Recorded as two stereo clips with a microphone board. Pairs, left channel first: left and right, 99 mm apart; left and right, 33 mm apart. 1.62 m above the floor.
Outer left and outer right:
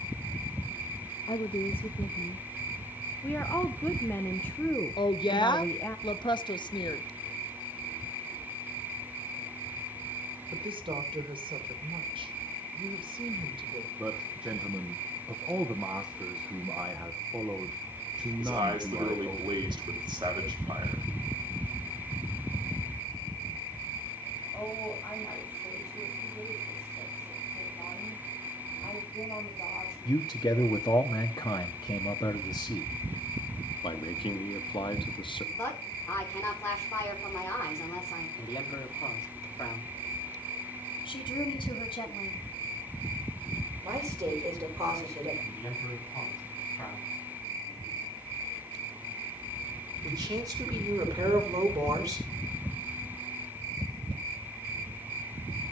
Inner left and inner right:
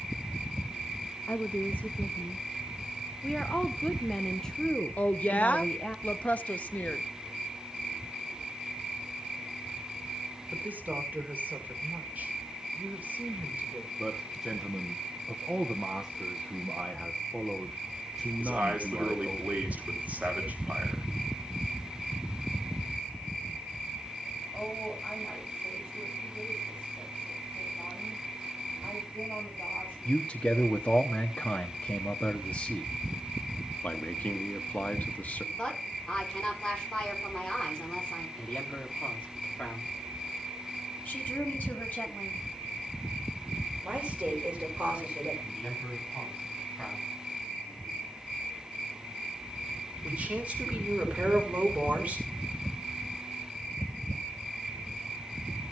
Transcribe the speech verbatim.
I will do as you bid me. We are all good men and true. Oh, yeah? Act- Lepresto sneered. But this doctor has suffered much. You have seen him today. But, gentlemen, of all the masters whom I have followed, to His none eyes literally blazed with savage fire. Oh, I might say two or three days this fix, said Bonnie. I've been on the dodge. You, together with all mankind, came up out of the sea. By making me apply to the surface. But I cannot flash fire from my eyes unless I... And the Emperor paused with a frown. She drew me to her gently. My state is deposited at... The Emperor paused with a frown. We chance to be near a pair of lowbars.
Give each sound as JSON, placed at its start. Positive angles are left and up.
{"t": 1.3, "sound": "a woman speaking", "side_deg": 60, "distance_m": 0.7}
{"t": 3.2, "sound": "a woman speaking", "side_deg": 20, "distance_m": 0.8}
{"t": 5.0, "sound": "a woman speaking", "side_deg": 55, "distance_m": 1.0}
{"t": 10.5, "sound": "a woman speaking", "side_deg": -60, "distance_m": 3.0}
{"t": 14.0, "sound": "a man speaking", "side_deg": -10, "distance_m": 1.5}
{"t": 18.4, "sound": "a man speaking", "side_deg": -50, "distance_m": 3.5}
{"t": 24.5, "sound": "a woman speaking", "side_deg": 30, "distance_m": 10.0}
{"t": 30.1, "sound": "a man speaking", "side_deg": 45, "distance_m": 1.1}
{"t": 33.8, "sound": "a man speaking", "side_deg": 60, "distance_m": 1.4}
{"t": 35.5, "sound": "a woman speaking", "side_deg": 30, "distance_m": 4.5}
{"t": 38.4, "sound": "a man speaking", "side_deg": 45, "distance_m": 5.0}
{"t": 41.0, "sound": "a woman speaking", "side_deg": 60, "distance_m": 4.0}
{"t": 43.8, "sound": "a woman speaking", "side_deg": -35, "distance_m": 6.0}
{"t": 45.4, "sound": "a man speaking", "side_deg": 40, "distance_m": 10.0}
{"t": 50.0, "sound": "a man speaking", "side_deg": -40, "distance_m": 5.5}